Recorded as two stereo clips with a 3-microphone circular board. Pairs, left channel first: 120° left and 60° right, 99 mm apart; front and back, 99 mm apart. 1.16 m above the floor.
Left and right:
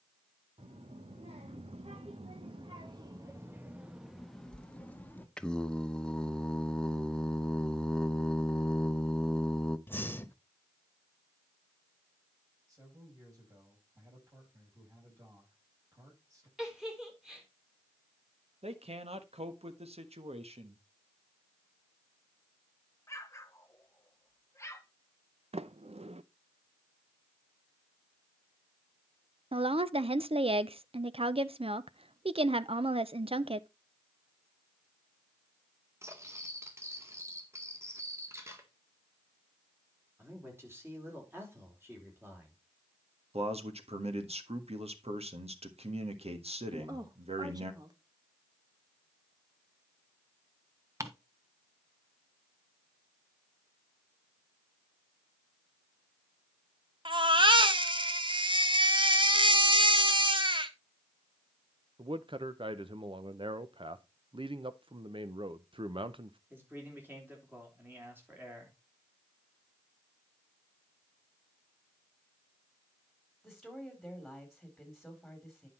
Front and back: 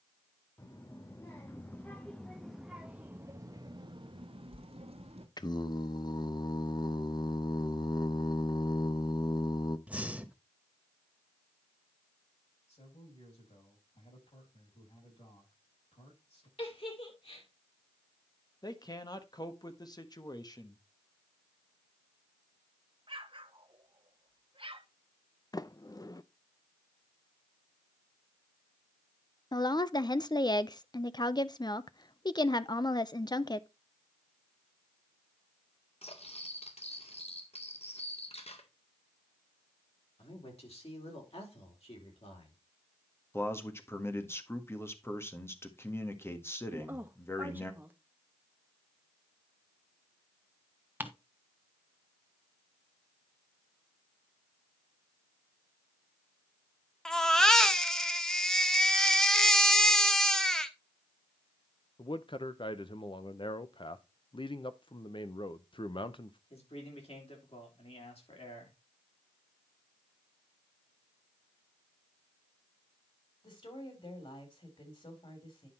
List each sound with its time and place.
0.6 s a child speaking: 55° right, 1.6 m; by 5.3 s 170° right, 1.3 m
5.4 s singing: 40° left, 0.6 m
9.9 s breathing: 130° left, 0.9 m
12.7 s a man speaking: 5° right, 7 m
16.6 s a giggle: 25° left, 2.5 m
18.6 s a man speaking: 50° right, 1.2 m
23.1 s an explosion: 175° left, 1.0 m
25.5 s a sliding door: 55° right, 0.5 m
29.5 s a woman speaking: 45° right, 0.6 m
36.0 s cutlery clinking: 5° left, 1.8 m
40.2 s a man speaking: 10° left, 4 m
43.3 s a man speaking: 65° right, 1.6 m
46.7 s a woman speaking: 110° right, 1.6 m
51.0 s ticking: 110° right, 1.0 m
57.0 s a baby crying: 85° right, 1.0 m
62.0 s a man speaking: 30° right, 0.8 m
66.5 s a man speaking: 10° left, 3.5 m
73.4 s a woman speaking: 30° left, 3 m